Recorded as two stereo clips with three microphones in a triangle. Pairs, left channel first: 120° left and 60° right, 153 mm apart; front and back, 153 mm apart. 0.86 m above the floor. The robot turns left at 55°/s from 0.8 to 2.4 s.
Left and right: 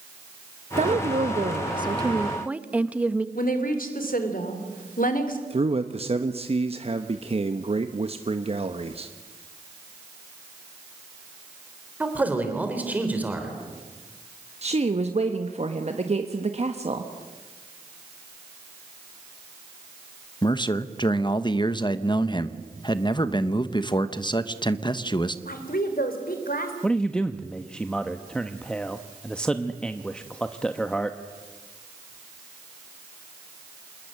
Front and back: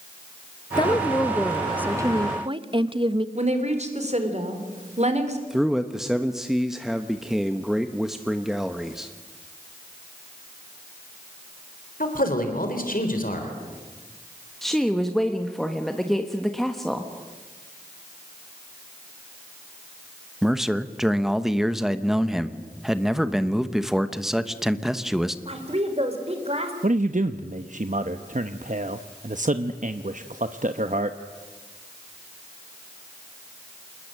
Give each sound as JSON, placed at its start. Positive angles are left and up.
{"t": 0.8, "sound": "a woman speaking", "azimuth_deg": -50, "distance_m": 1.1}
{"t": 3.4, "sound": "a woman speaking", "azimuth_deg": 140, "distance_m": 3.5}
{"t": 5.5, "sound": "a man speaking", "azimuth_deg": -95, "distance_m": 1.0}
{"t": 12.0, "sound": "a man speaking", "azimuth_deg": 20, "distance_m": 3.5}
{"t": 14.6, "sound": "a woman speaking", "azimuth_deg": -90, "distance_m": 1.4}
{"t": 20.4, "sound": "a man speaking", "azimuth_deg": 95, "distance_m": 1.0}
{"t": 25.4, "sound": "a woman speaking", "azimuth_deg": 135, "distance_m": 3.5}
{"t": 26.8, "sound": "a man speaking", "azimuth_deg": -155, "distance_m": 0.9}